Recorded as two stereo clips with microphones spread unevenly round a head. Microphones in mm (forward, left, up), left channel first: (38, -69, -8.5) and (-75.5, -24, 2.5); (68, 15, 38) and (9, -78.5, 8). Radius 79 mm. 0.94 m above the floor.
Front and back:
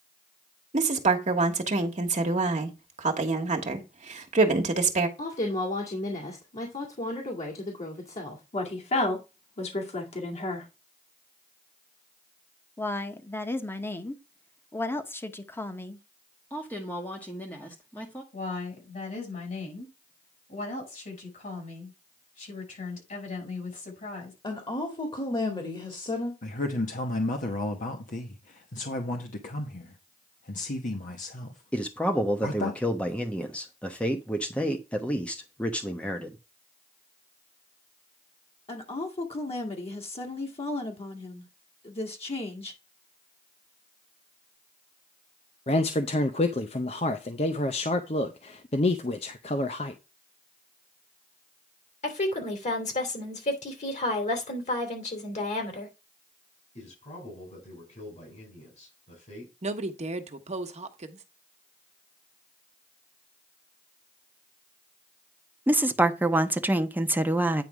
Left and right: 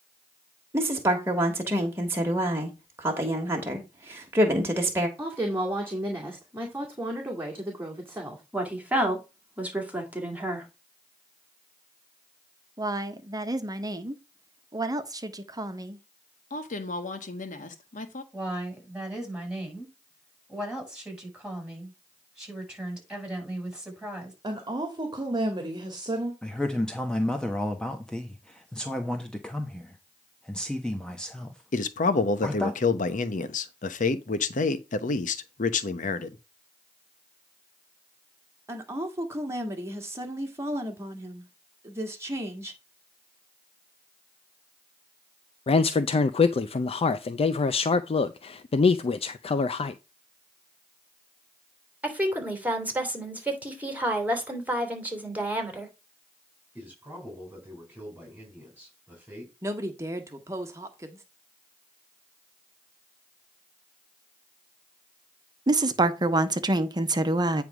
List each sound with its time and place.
0.7 s a woman speaking: 175° left, 1.4 m
5.2 s a woman speaking: 55° right, 2 m
8.5 s a woman speaking: 50° right, 2.5 m
12.8 s a woman speaking: 85° right, 1.2 m
16.5 s a woman speaking: 55° left, 1.5 m
18.3 s a woman speaking: 40° right, 6 m
24.4 s a woman speaking: 70° right, 1.7 m
26.4 s a man speaking: 30° right, 1.0 m
31.7 s a man speaking: 60° left, 0.9 m
38.7 s a woman speaking: 60° right, 1.8 m
45.7 s a man speaking: 20° left, 0.5 m
52.0 s a woman speaking: 45° right, 3 m
56.8 s a man speaking: 50° right, 4.5 m
59.6 s a woman speaking: straight behind, 1.2 m
65.7 s a woman speaking: 125° right, 0.9 m